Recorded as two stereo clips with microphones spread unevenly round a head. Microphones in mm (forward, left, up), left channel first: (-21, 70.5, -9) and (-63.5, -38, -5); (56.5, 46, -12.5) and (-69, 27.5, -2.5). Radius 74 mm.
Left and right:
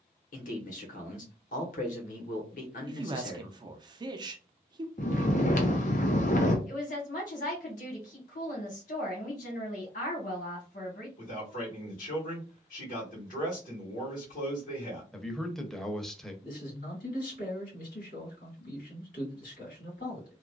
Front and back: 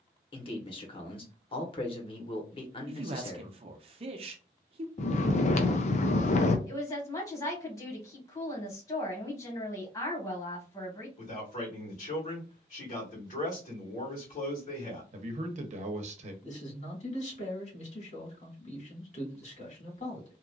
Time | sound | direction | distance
0.3 | a man speaking | 50° left | 1.2 m
2.9 | a man speaking | 145° right | 0.6 m
5.0 | snoring | 35° left | 0.5 m
6.7 | a woman speaking | 60° left | 1.3 m
11.2 | a man speaking | 35° left | 1.6 m
15.1 | a man speaking | 155° left | 0.8 m
16.4 | a man speaking | 40° left | 1.9 m